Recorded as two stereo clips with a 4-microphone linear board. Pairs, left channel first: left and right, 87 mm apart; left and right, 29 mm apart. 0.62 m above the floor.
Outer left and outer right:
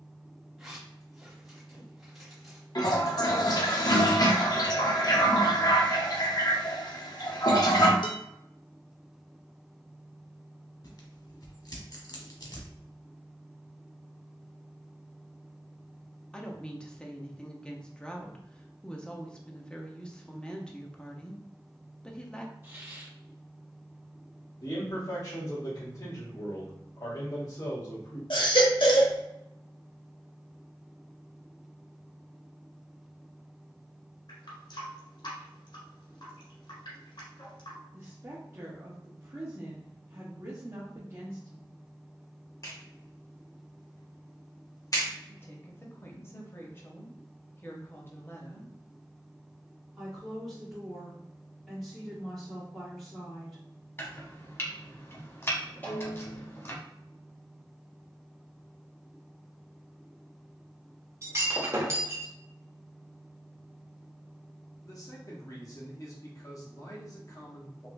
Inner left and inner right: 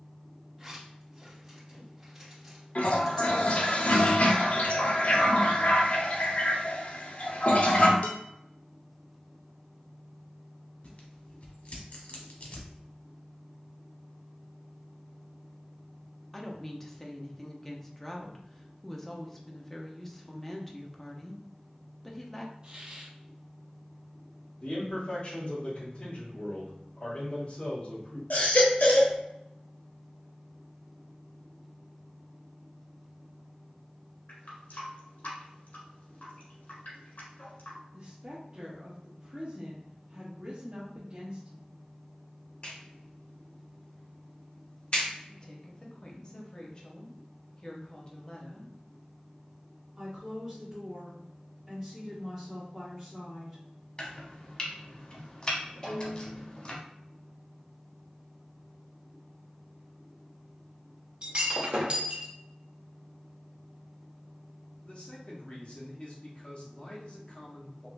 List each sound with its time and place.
0.6 s a zipper: centre (ahead or behind), 1.8 m
2.8 s a toilet flushing: 55° left (ahead or behind), 0.6 m
8.0 s dishes clattering: 60° left (ahead or behind), 0.7 m
10.8 s tearing paper: 50° left (ahead or behind), 0.9 m
16.3 s a woman speaking: 10° left (ahead or behind), 0.6 m
22.6 s a hiss: 25° right (ahead or behind), 1.2 m
24.6 s a man speaking: 50° left (ahead or behind), 1.5 m
28.3 s a baby crying: 75° left (ahead or behind), 0.8 m
34.3 s a running tap: 65° left (ahead or behind), 1.3 m
37.9 s a woman speaking: 30° right (ahead or behind), 0.7 m
42.6 s a clap: 45° left (ahead or behind), 1.4 m
45.3 s a woman speaking: 30° left (ahead or behind), 0.8 m
50.0 s a woman speaking: 5° left (ahead or behind), 1.6 m
54.0 s chopping: 30° left (ahead or behind), 0.8 m
55.8 s a snare drum: 25° left (ahead or behind), 1.5 m
61.2 s breaking glass: 35° right (ahead or behind), 0.9 m
64.8 s a man speaking: 40° left (ahead or behind), 0.9 m